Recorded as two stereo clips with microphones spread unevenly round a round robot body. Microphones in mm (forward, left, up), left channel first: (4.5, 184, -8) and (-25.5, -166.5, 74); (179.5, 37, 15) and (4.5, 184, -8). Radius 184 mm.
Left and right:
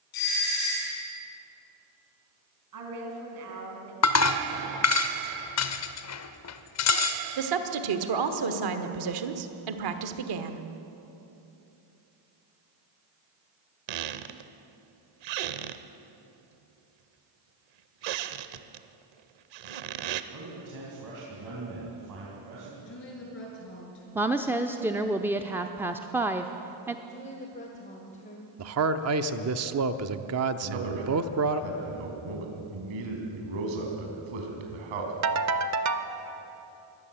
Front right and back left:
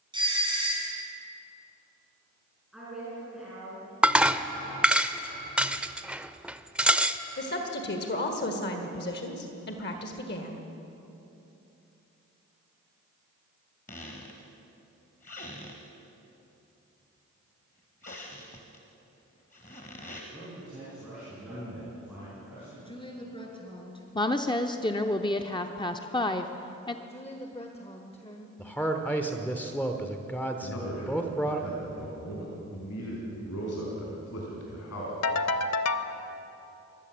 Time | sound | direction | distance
0.1 | a doorbell | 70° left | 6.5 m
2.7 | a woman speaking | 130° right | 5.5 m
4.0 | dishes clattering | 55° left | 0.9 m
7.4 | a woman speaking | 85° right | 1.6 m
13.9 | a squeak | 110° right | 1.0 m
20.3 | a man speaking | 135° right | 4.5 m
22.8 | a woman speaking | 30° left | 6 m
24.1 | a woman speaking | 15° left | 0.7 m
27.1 | a woman speaking | 25° left | 1.6 m
28.6 | a man speaking | 125° right | 0.8 m
30.6 | a man speaking | 85° right | 4.5 m
35.2 | a ringtone | 45° right | 0.8 m